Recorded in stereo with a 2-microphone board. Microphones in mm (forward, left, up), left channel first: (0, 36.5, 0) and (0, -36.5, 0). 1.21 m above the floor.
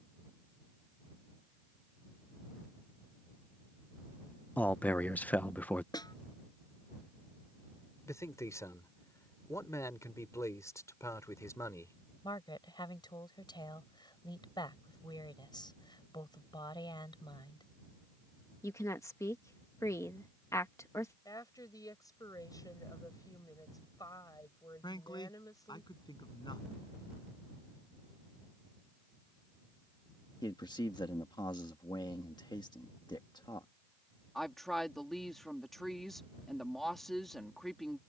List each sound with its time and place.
4.6 s a man speaking: 20° left (ahead or behind)
5.9 s a snare drum: 65° left (ahead or behind)
8.1 s a man speaking: 45° left (ahead or behind)
12.2 s a woman speaking: 85° left
18.6 s a woman speaking: 45° left (ahead or behind)
21.2 s a woman speaking: 55° left (ahead or behind)
24.8 s a man speaking: 85° left
30.4 s a man speaking: 80° left
34.4 s a woman speaking: 5° left (ahead or behind)